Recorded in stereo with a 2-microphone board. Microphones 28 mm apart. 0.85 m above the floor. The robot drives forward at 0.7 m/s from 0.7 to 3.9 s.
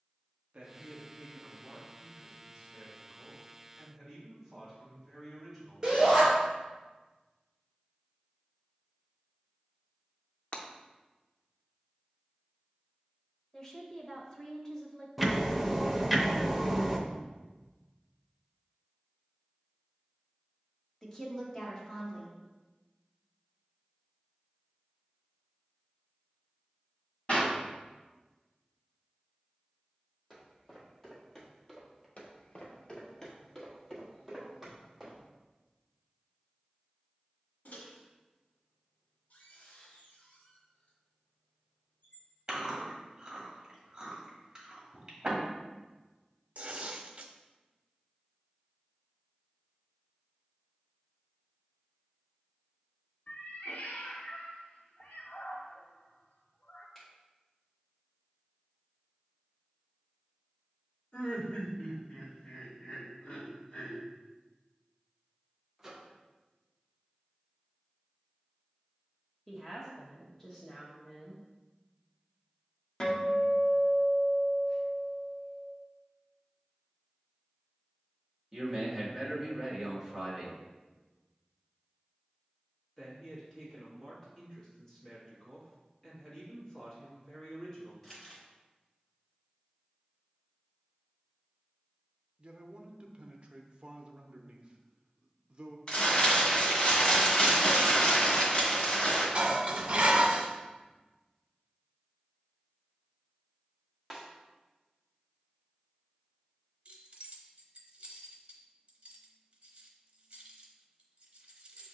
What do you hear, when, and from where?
0.5 s a man speaking: 40° right (ahead or behind), 1.1 m; by 5.9 s 15° right (ahead or behind), 3 m
5.8 s a shout: 10° right (ahead or behind), 2.0 m
10.5 s breaking glass: 45° left (ahead or behind), 0.6 m
13.5 s a woman speaking: 20° left (ahead or behind), 0.9 m
15.2 s ticking: 5° left (ahead or behind), 0.5 m
21.0 s a woman speaking: 20° left (ahead or behind), 1.4 m
27.3 s a clap: 45° left (ahead or behind), 2.0 m
30.3 s footsteps: 5° left (ahead or behind), 2.0 m
32.2 s footsteps: 45° left (ahead or behind), 1.1 m; by 35.3 s 10° right (ahead or behind), 2.5 m
37.6 s a microwave: 75° left (ahead or behind), 1.4 m
42.5 s chewing: 25° right (ahead or behind), 1.6 m
46.5 s tearing paper: 50° right (ahead or behind), 0.7 m
53.3 s a cat meowing: 60° left (ahead or behind), 0.7 m
57.0 s a finger snap: centre (ahead or behind), 1.6 m
61.1 s laughter: 40° left (ahead or behind), 2.0 m
65.8 s a microwave: 10° right (ahead or behind), 1.1 m
69.5 s a woman speaking: 20° left (ahead or behind), 0.8 m
73.0 s a guitar: 25° left (ahead or behind), 0.9 m
78.5 s a man speaking: 15° right (ahead or behind), 1.5 m
83.0 s a man speaking: 20° left (ahead or behind), 1.7 m
88.0 s crumpling: 5° left (ahead or behind), 1.9 m
92.4 s a man speaking: 40° right (ahead or behind), 0.6 m
95.9 s crumpling: 30° left (ahead or behind), 1.5 m
99.3 s dishes clattering: 45° right (ahead or behind), 0.7 m
104.1 s a snare drum: 5° left (ahead or behind), 0.9 m
106.8 s keys jangling: 50° right (ahead or behind), 0.7 m